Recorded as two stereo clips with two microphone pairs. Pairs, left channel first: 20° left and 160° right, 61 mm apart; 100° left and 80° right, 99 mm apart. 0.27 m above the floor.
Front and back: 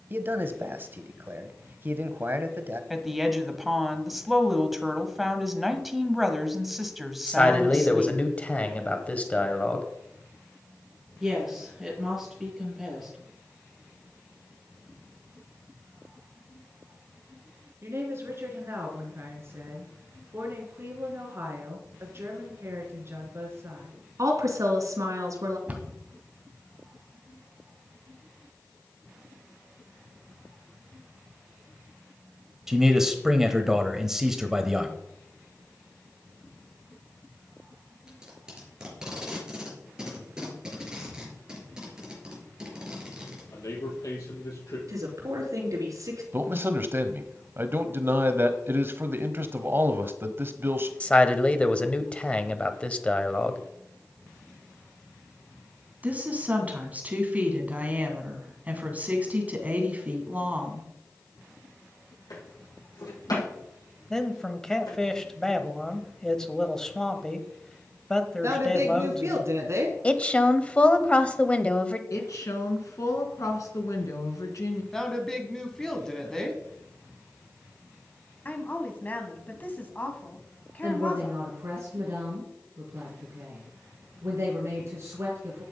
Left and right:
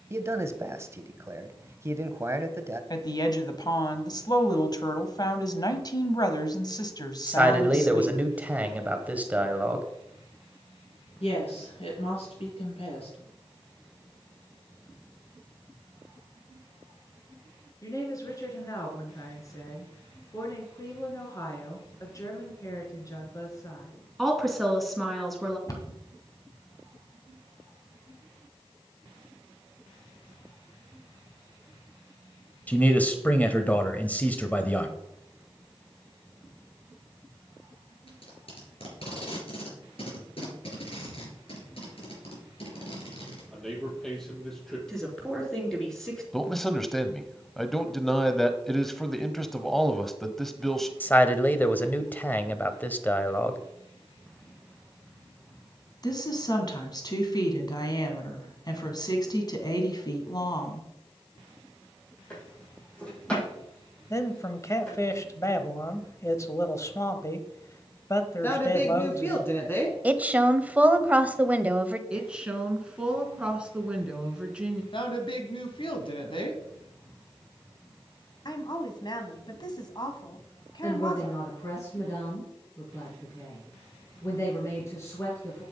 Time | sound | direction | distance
0.1 | a man speaking | 130° right | 1.1 m
2.9 | a woman speaking | 110° left | 1.5 m
7.3 | a man speaking | 20° right | 1.4 m
11.2 | a woman speaking | 110° left | 6.5 m
17.8 | a woman speaking | 155° left | 3.5 m
24.2 | a woman speaking | 170° right | 3 m
25.7 | a cupboard door | 140° left | 2 m
32.7 | a man speaking | 130° left | 1.1 m
38.1 | tape being pulled | 120° left | 5 m
43.5 | a man speaking | 15° left | 6.5 m
44.9 | a woman speaking | 175° right | 4 m
46.3 | a man speaking | 175° right | 1.2 m
51.0 | a man speaking | 60° left | 1.0 m
56.0 | a woman speaking | 140° left | 2.5 m
62.3 | a drawer | 20° left | 6.5 m
64.1 | a man speaking | 90° left | 1.2 m
68.4 | a woman speaking | 165° left | 3 m
70.0 | a woman speaking | 20° right | 1.0 m
72.1 | a woman speaking | straight ahead | 2.5 m
74.9 | a woman speaking | 95° left | 2.5 m
78.5 | a woman speaking | 75° left | 2 m
80.8 | a woman speaking | 155° left | 4 m